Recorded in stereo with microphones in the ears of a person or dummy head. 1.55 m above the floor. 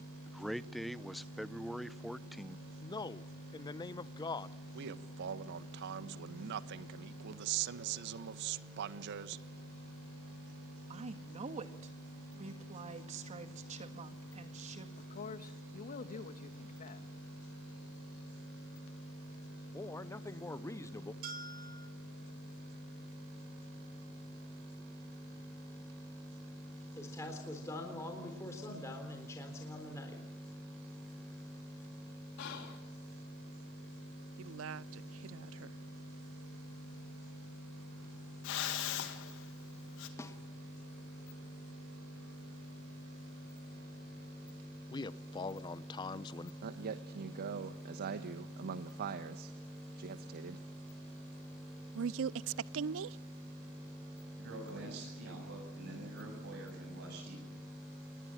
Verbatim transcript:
The great day was February fourteenth. No, in the name of God. We have fallen on times when nothing can equal the cynicism of spongers. I know it, replied Striped Chipmunk and shivered. Of course, you will do what you think best. Or nothing more reasonable. His task was done long before sundown and chancing on the night. He laughed and hit at her. We have fallen on times when... Not yet can you go, as I do, among the fires. She hesitated. Were you expecting me? The girl glanced at the envelope, and then the girl lawyer and blushed deep.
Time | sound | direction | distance
0.3 | a man speaking | 5° right (ahead or behind) | 0.6 m
2.8 | a man speaking | 25° left (ahead or behind) | 0.8 m
4.7 | a man speaking | 65° right (ahead or behind) | 1.3 m
10.9 | a woman speaking | 40° right (ahead or behind) | 2 m
15.0 | a man speaking | 45° left (ahead or behind) | 2.0 m
19.7 | a man speaking | 10° left (ahead or behind) | 0.8 m
21.2 | a bell | 50° right (ahead or behind) | 4.5 m
26.9 | a man speaking | 20° left (ahead or behind) | 4 m
32.4 | whispering | 75° left (ahead or behind) | 3.5 m
34.4 | a woman speaking | 75° right (ahead or behind) | 0.7 m
38.4 | a whoosh | 70° left (ahead or behind) | 1.8 m
40.2 | a snare drum | 15° left (ahead or behind) | 2.0 m
44.9 | a man speaking | 25° left (ahead or behind) | 0.7 m
46.6 | a man speaking | 55° right (ahead or behind) | 1.1 m
52.0 | a woman speaking | 75° right (ahead or behind) | 0.6 m
54.4 | a man speaking | 65° right (ahead or behind) | 8.5 m